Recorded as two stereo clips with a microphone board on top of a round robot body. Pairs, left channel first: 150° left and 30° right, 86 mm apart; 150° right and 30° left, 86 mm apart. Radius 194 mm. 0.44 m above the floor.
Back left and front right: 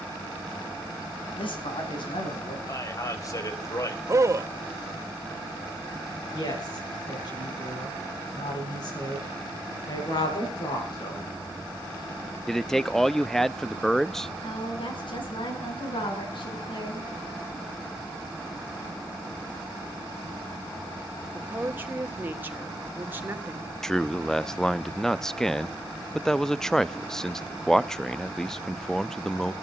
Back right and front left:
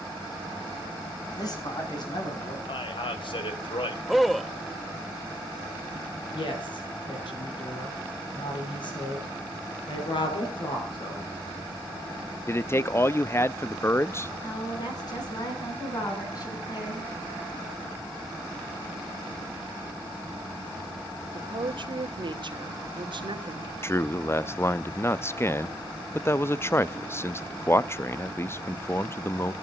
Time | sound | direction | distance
1.4 | a man speaking | 170° left | 5.5 m
2.7 | a man speaking | 160° right | 4 m
4.1 | a man speaking | 60° right | 1.0 m
6.3 | a woman speaking | 175° right | 10 m
12.5 | a man speaking | 130° right | 0.8 m
14.4 | a woman speaking | 170° left | 6.5 m
21.3 | a woman speaking | 35° left | 2.5 m
23.8 | a man speaking | 130° right | 0.8 m